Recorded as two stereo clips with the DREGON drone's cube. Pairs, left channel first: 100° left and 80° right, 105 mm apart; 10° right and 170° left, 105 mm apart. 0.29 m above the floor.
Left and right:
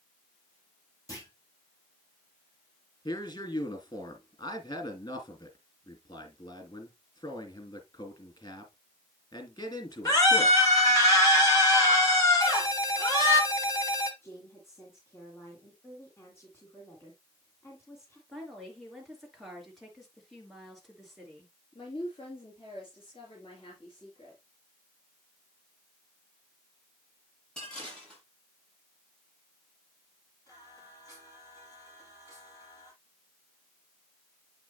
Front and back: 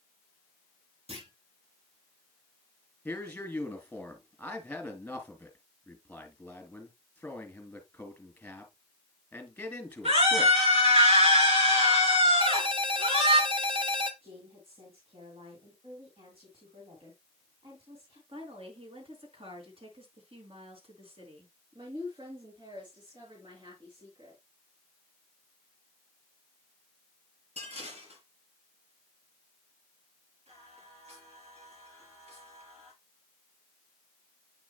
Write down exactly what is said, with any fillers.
"Here's your uniform. I've had enough of it," replied Gladwin, throwing him the coat and cap. "And get into it, quick." Jane had sent Caroline an early answer to her letter, and was kept. Finally, he lent us a car to take us the few miles to the city. My new friends in Paris discovered my happy secret.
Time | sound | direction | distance
1.1 | a clunk | 155° left | 5.5 m
3.0 | a man speaking | 65° left | 2.5 m
10.1 | a scream | 155° left | 6 m
12.4 | a ringtone | 145° left | 1.1 m
14.2 | a woman speaking | 160° left | 3 m
18.3 | a woman speaking | 170° right | 4.5 m
21.7 | a woman speaking | 135° left | 4.5 m
27.6 | dishes clattering | straight behind | 5 m
30.5 | singing | 155° left | 4.5 m